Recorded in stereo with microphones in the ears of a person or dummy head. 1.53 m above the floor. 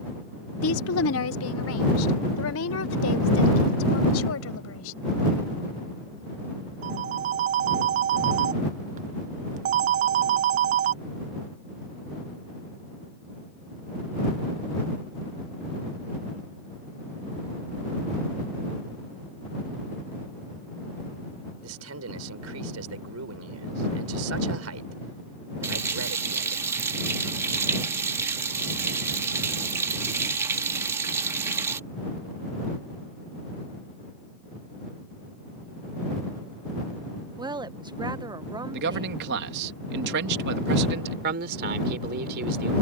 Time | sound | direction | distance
0.6 | a woman speaking | 75° left (ahead or behind) | ?
6.8 | a phone ringing | 45° right (ahead or behind) | ?
21.6 | a man speaking | 90° right | ?
25.6 | a running tap | 10° right (ahead or behind) | ?
37.4 | a woman speaking | 25° right (ahead or behind) | ?
38.7 | a man speaking | 55° right (ahead or behind) | ?
41.2 | a man speaking | 50° right (ahead or behind) | ?